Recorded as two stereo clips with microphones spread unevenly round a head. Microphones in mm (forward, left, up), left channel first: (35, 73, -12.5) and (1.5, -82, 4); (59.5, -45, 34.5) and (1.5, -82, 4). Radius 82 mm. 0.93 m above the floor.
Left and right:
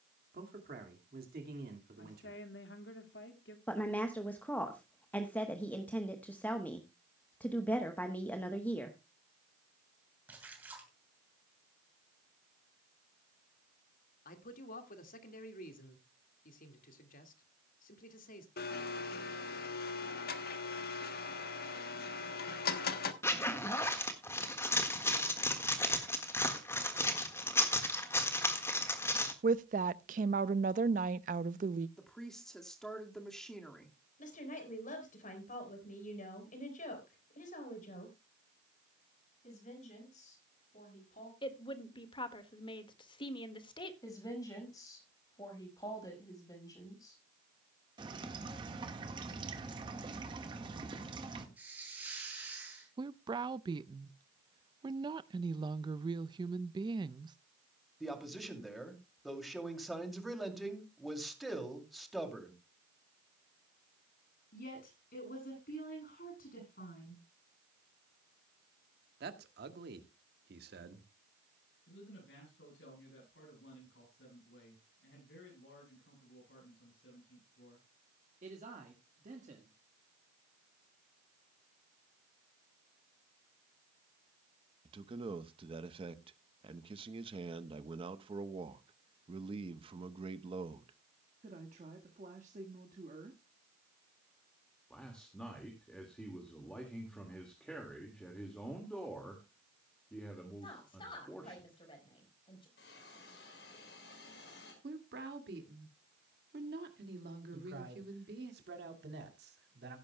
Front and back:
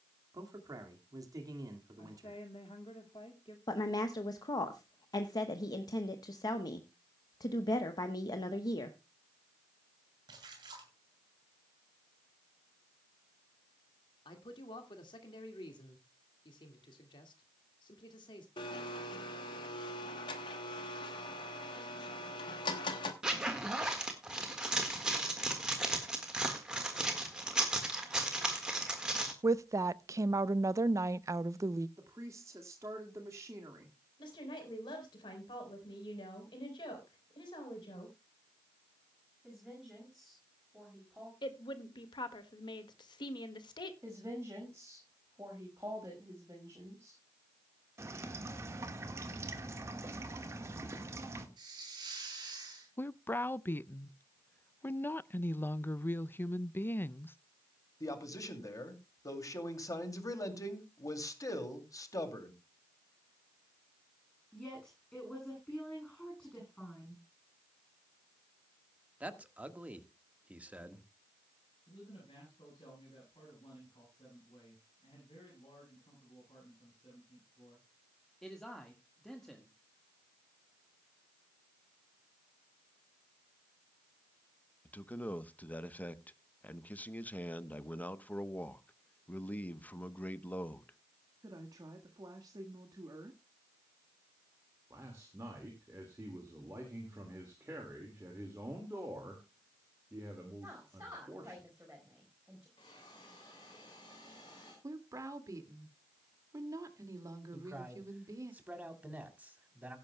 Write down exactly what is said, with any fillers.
Gopher Prairie was digging in for the winter. But my master was cross and said that he intended to sell me, to do better by me another year. I put you off with a secondary reason, he seemed to suggest, simply to say... With that came out another night out of the week. The priests had started the machinery. Mister Knightley loves to find fault with me, you know, in a joke. It is all a joke. His vengeance, for he called... It wouldn't be proper for the maids to see me in this state. His vengeance, for he called it his vengeance. We're browbeaten. We're not any longer real human beings. The opposition there, though showing signs of relenting, was still stubborn. Yet it was a feeling hard to define. That's ugly, he said. We lived in a vast hotel near that part of London called Seventh Way, and had very large and comfortable apartments on the seventeenth floor. It is I, Denton. I took an oath to that effect, and kissing his hand, I went out for a walk, relieved from a great load. Could I try the flash signal to Earth? Last night, as he was alighting from his carriage at his own door, he had a most oh, unfortunate... Cried Mister Redmayne. And... We're browbeaten. We're not any longer he real cried, human beings. Spread out the nets. Then a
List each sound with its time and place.
0.3 s a man speaking: 140° right, 2 m
2.0 s a woman speaking: 80° left, 1.9 m
3.7 s a woman speaking: 5° left, 1.0 m
10.3 s a splash: straight behind, 2.5 m
14.2 s a man speaking: 45° left, 2.0 m
18.6 s a blender: 55° left, 1.1 m
23.2 s a zipper: 150° left, 1.4 m
29.4 s a woman speaking: 145° right, 0.5 m
32.0 s a woman speaking: 165° left, 1.9 m
34.2 s a woman speaking: 40° left, 4.5 m
39.4 s a woman speaking: 125° left, 7 m
41.4 s a woman speaking: 30° left, 1.6 m
44.0 s a woman speaking: 150° left, 5 m
48.0 s dripping: 165° right, 1.4 m
51.6 s a hiss: straight behind, 4.5 m
53.0 s a woman speaking: 40° right, 0.5 m
58.0 s a man speaking: 10° right, 2.5 m
64.5 s a woman speaking: 120° left, 9 m
69.2 s a man speaking: 80° right, 1.6 m
71.9 s a man speaking: 75° left, 9.5 m
78.4 s a man speaking: 60° right, 1.6 m
84.8 s a man speaking: 45° right, 0.9 m
91.4 s a woman speaking: 150° right, 1.6 m
94.9 s a man speaking: 160° left, 1.8 m
100.6 s a woman speaking: 140° left, 4.5 m
102.8 s a hiss: 75° left, 4.5 m
104.8 s a woman speaking: 130° right, 2 m
107.5 s a man speaking: 90° right, 3 m